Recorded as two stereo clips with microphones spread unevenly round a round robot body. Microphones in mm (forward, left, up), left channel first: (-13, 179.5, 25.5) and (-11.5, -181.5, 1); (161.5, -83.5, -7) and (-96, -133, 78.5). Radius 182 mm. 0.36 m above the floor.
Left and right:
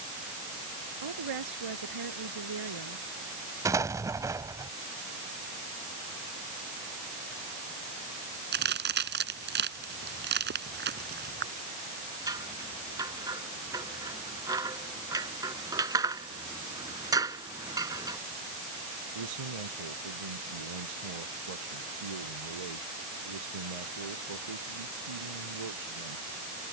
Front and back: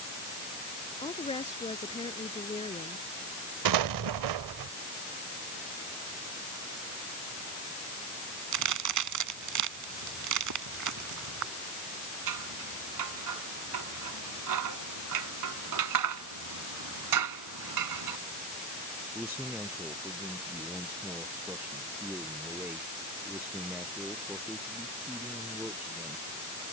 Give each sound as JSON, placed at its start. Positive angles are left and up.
{"t": 1.0, "sound": "a woman speaking", "azimuth_deg": -60}
{"t": 3.6, "sound": "an explosion", "azimuth_deg": -170}
{"t": 8.5, "sound": "a crack", "azimuth_deg": -150}
{"t": 12.3, "sound": "scissors", "azimuth_deg": -170}
{"t": 19.1, "sound": "a man speaking", "azimuth_deg": -85}